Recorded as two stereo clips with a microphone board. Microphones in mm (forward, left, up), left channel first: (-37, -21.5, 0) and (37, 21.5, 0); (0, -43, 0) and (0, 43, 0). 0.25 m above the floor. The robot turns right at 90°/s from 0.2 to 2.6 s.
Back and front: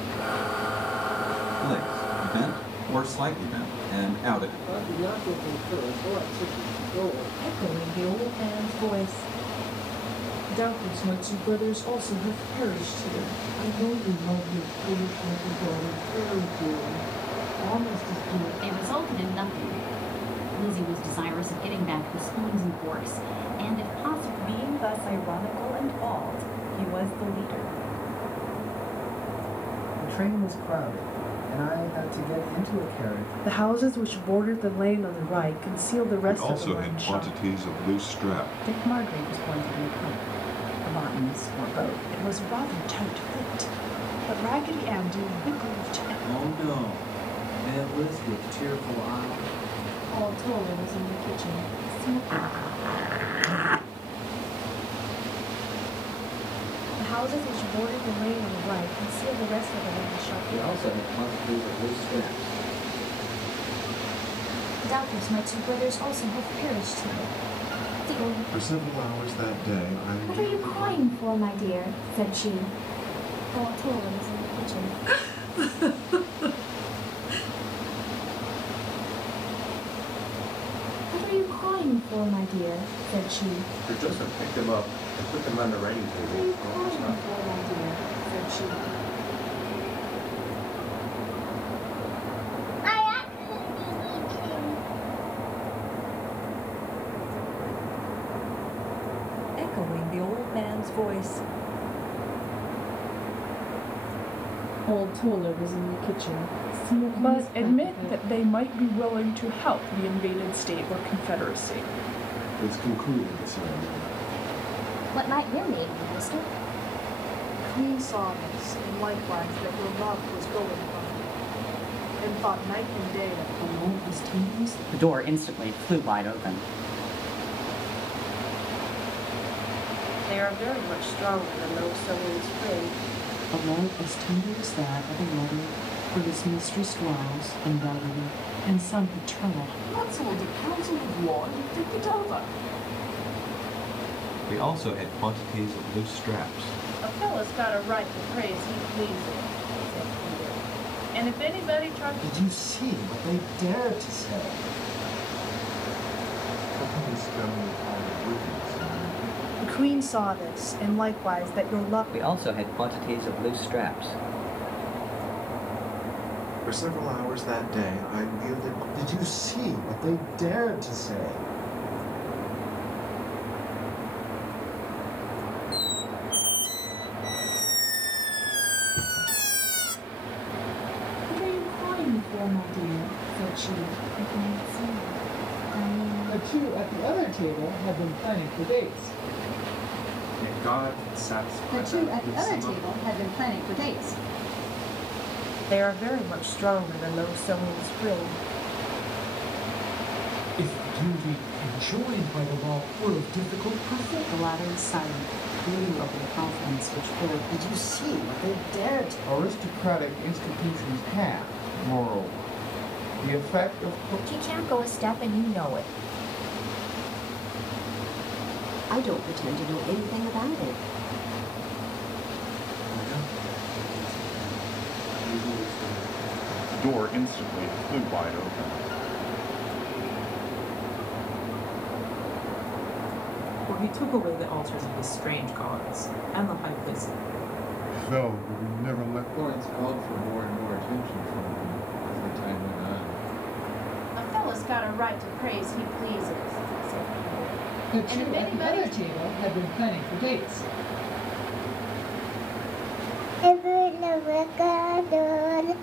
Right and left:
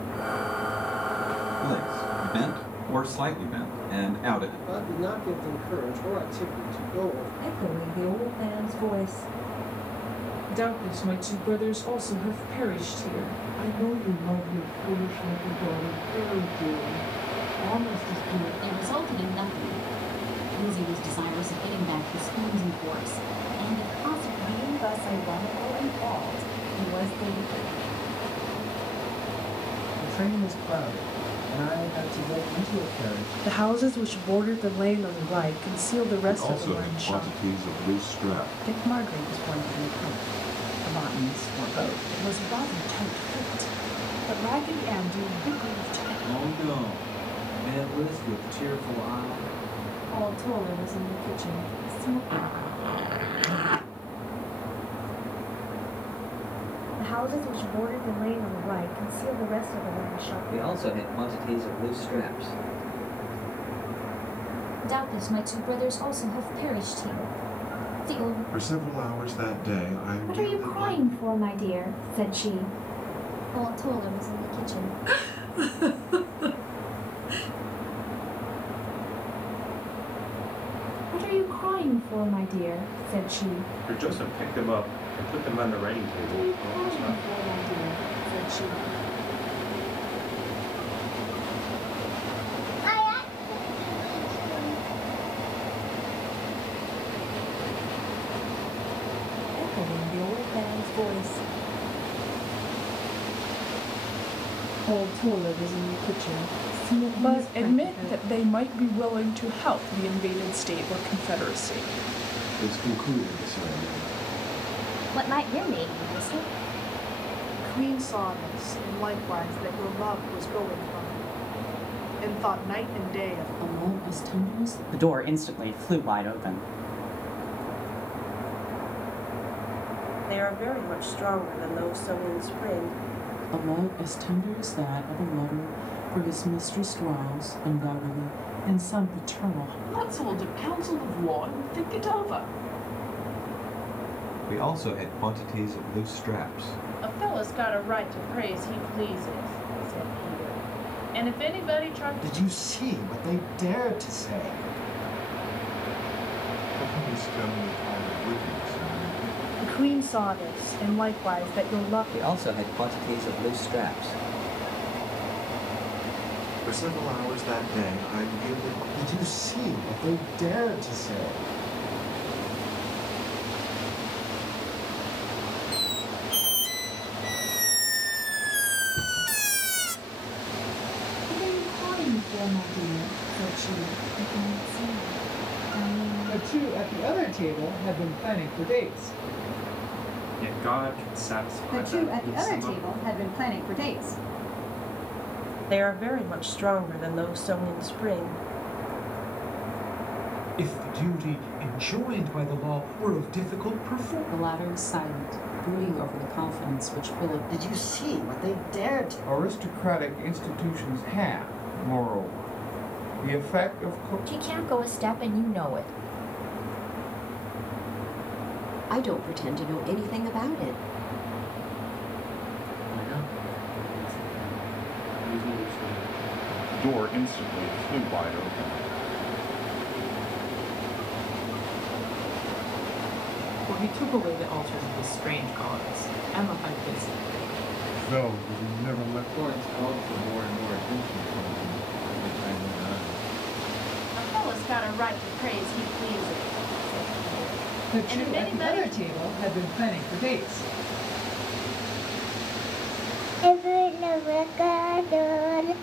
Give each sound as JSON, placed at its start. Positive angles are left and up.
{"t": 1.6, "sound": "a man speaking", "azimuth_deg": -60, "distance_m": 1.6}
{"t": 4.7, "sound": "a man speaking", "azimuth_deg": 175, "distance_m": 4.0}
{"t": 7.4, "sound": "a woman speaking", "azimuth_deg": 130, "distance_m": 1.9}
{"t": 10.5, "sound": "a woman speaking", "azimuth_deg": -175, "distance_m": 3.5}
{"t": 13.6, "sound": "a woman speaking", "azimuth_deg": -160, "distance_m": 2.0}
{"t": 18.6, "sound": "a woman speaking", "azimuth_deg": 105, "distance_m": 1.8}
{"t": 24.4, "sound": "a woman speaking", "azimuth_deg": -95, "distance_m": 1.3}
{"t": 30.0, "sound": "a man speaking", "azimuth_deg": -105, "distance_m": 1.6}
{"t": 33.5, "sound": "a woman speaking", "azimuth_deg": -170, "distance_m": 1.1}
{"t": 36.3, "sound": "a man speaking", "azimuth_deg": 120, "distance_m": 2.0}
{"t": 38.6, "sound": "a woman speaking", "azimuth_deg": -155, "distance_m": 1.0}
{"t": 42.1, "sound": "a woman speaking", "azimuth_deg": 95, "distance_m": 1.0}
{"t": 46.2, "sound": "a man speaking", "azimuth_deg": 160, "distance_m": 2.0}
{"t": 50.1, "sound": "a woman speaking", "azimuth_deg": -150, "distance_m": 2.0}
{"t": 52.3, "sound": "a zipper", "azimuth_deg": 95, "distance_m": 0.7}
{"t": 57.0, "sound": "a woman speaking", "azimuth_deg": 105, "distance_m": 1.1}
{"t": 60.5, "sound": "a man speaking", "azimuth_deg": -170, "distance_m": 3.5}
{"t": 64.8, "sound": "a woman speaking", "azimuth_deg": 70, "distance_m": 2.0}
{"t": 68.5, "sound": "a man speaking", "azimuth_deg": -160, "distance_m": 3.0}
{"t": 70.3, "sound": "a woman speaking", "azimuth_deg": 150, "distance_m": 2.0}
{"t": 73.5, "sound": "a woman speaking", "azimuth_deg": 55, "distance_m": 2.5}
{"t": 75.1, "sound": "a giggle", "azimuth_deg": 150, "distance_m": 1.8}
{"t": 81.1, "sound": "a woman speaking", "azimuth_deg": 25, "distance_m": 2.0}
{"t": 83.9, "sound": "a man speaking", "azimuth_deg": 170, "distance_m": 3.0}
{"t": 86.2, "sound": "a woman speaking", "azimuth_deg": 75, "distance_m": 1.8}
{"t": 92.8, "sound": "a child speaking", "azimuth_deg": -80, "distance_m": 0.7}
{"t": 99.6, "sound": "a woman speaking", "azimuth_deg": 120, "distance_m": 1.1}
{"t": 104.9, "sound": "a woman speaking", "azimuth_deg": -165, "distance_m": 4.0}
{"t": 107.1, "sound": "a woman speaking", "azimuth_deg": 180, "distance_m": 0.9}
{"t": 112.6, "sound": "a man speaking", "azimuth_deg": 160, "distance_m": 1.8}
{"t": 115.2, "sound": "a woman speaking", "azimuth_deg": -160, "distance_m": 1.2}
{"t": 117.6, "sound": "a woman speaking", "azimuth_deg": -5, "distance_m": 1.6}
{"t": 123.6, "sound": "a woman speaking", "azimuth_deg": 45, "distance_m": 2.0}
{"t": 124.9, "sound": "a man speaking", "azimuth_deg": 80, "distance_m": 1.3}
{"t": 130.3, "sound": "a woman speaking", "azimuth_deg": -85, "distance_m": 1.1}
{"t": 133.5, "sound": "a woman speaking", "azimuth_deg": 130, "distance_m": 1.7}
{"t": 139.9, "sound": "a woman speaking", "azimuth_deg": -165, "distance_m": 2.0}
{"t": 144.5, "sound": "a man speaking", "azimuth_deg": -50, "distance_m": 1.5}
{"t": 147.0, "sound": "a woman speaking", "azimuth_deg": -20, "distance_m": 1.5}
{"t": 152.2, "sound": "a man speaking", "azimuth_deg": 0, "distance_m": 2.5}
{"t": 156.8, "sound": "a man speaking", "azimuth_deg": -10, "distance_m": 1.8}
{"t": 159.6, "sound": "a woman speaking", "azimuth_deg": -65, "distance_m": 1.0}
{"t": 162.1, "sound": "a man speaking", "azimuth_deg": 90, "distance_m": 1.1}
{"t": 166.7, "sound": "a man speaking", "azimuth_deg": 40, "distance_m": 2.5}
{"t": 168.9, "sound": "a man speaking", "azimuth_deg": 60, "distance_m": 2.5}
{"t": 175.7, "sound": "a squeak", "azimuth_deg": 180, "distance_m": 0.5}
{"t": 179.0, "sound": "a cupboard door", "azimuth_deg": 80, "distance_m": 1.5}
{"t": 181.3, "sound": "a woman speaking", "azimuth_deg": 40, "distance_m": 3.0}
{"t": 184.2, "sound": "a woman speaking", "azimuth_deg": -20, "distance_m": 1.1}
{"t": 186.3, "sound": "a woman speaking", "azimuth_deg": -155, "distance_m": 3.5}
{"t": 190.4, "sound": "a man speaking", "azimuth_deg": 170, "distance_m": 3.0}
{"t": 191.7, "sound": "a woman speaking", "azimuth_deg": 35, "distance_m": 2.0}
{"t": 195.7, "sound": "a woman speaking", "azimuth_deg": 165, "distance_m": 1.2}
{"t": 200.6, "sound": "a man speaking", "azimuth_deg": 15, "distance_m": 2.0}
{"t": 204.3, "sound": "a woman speaking", "azimuth_deg": -100, "distance_m": 1.1}
{"t": 207.5, "sound": "a man speaking", "azimuth_deg": -165, "distance_m": 2.0}
{"t": 209.3, "sound": "a man speaking", "azimuth_deg": -145, "distance_m": 2.0}
{"t": 214.3, "sound": "a woman speaking", "azimuth_deg": 150, "distance_m": 1.1}
{"t": 218.9, "sound": "a woman speaking", "azimuth_deg": 5, "distance_m": 1.6}
{"t": 222.9, "sound": "a man speaking", "azimuth_deg": 165, "distance_m": 3.5}
{"t": 226.7, "sound": "a man speaking", "azimuth_deg": -115, "distance_m": 0.9}
{"t": 233.7, "sound": "a woman speaking", "azimuth_deg": 160, "distance_m": 2.5}
{"t": 237.9, "sound": "a man speaking", "azimuth_deg": -25, "distance_m": 1.3}
{"t": 239.3, "sound": "a man speaking", "azimuth_deg": 170, "distance_m": 3.0}
{"t": 244.2, "sound": "a woman speaking", "azimuth_deg": -15, "distance_m": 2.0}
{"t": 247.9, "sound": "a woman speaking", "azimuth_deg": -165, "distance_m": 4.0}
{"t": 253.4, "sound": "singing", "azimuth_deg": 40, "distance_m": 0.7}